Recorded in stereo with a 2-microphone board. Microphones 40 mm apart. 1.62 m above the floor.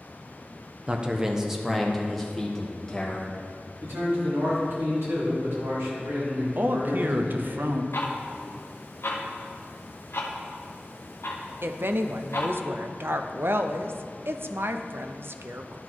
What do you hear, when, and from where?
0.9 s a man speaking: 25° right (ahead or behind), 0.6 m; by 3.3 s 10° left (ahead or behind), 1.4 m
3.8 s a man speaking: 80° right, 2.5 m
6.5 s a man speaking: 50° right (ahead or behind), 0.6 m
7.9 s ticking: 80° left, 0.9 m
11.6 s a woman speaking: 70° right (ahead or behind), 0.5 m